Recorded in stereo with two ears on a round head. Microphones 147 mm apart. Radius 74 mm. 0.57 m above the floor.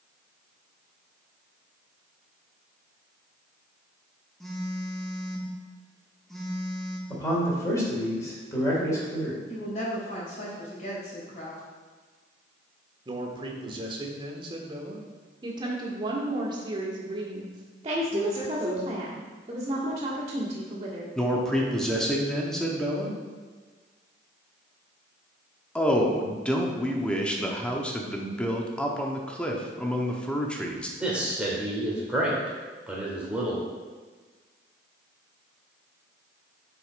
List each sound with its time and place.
4.4 s a phone buzzing: centre (ahead or behind), 1.0 m
7.1 s a man speaking: 20° left (ahead or behind), 2.5 m
9.5 s a woman speaking: 45° left (ahead or behind), 3 m
13.1 s a man speaking: 30° right (ahead or behind), 1.2 m
15.4 s a woman speaking: 30° right (ahead or behind), 1.5 m
17.8 s a woman speaking: 35° right (ahead or behind), 1.7 m
21.1 s a man speaking: 5° left (ahead or behind), 1.1 m
25.8 s a man speaking: 5° left (ahead or behind), 0.9 m
31.0 s a man speaking: 10° right (ahead or behind), 1.7 m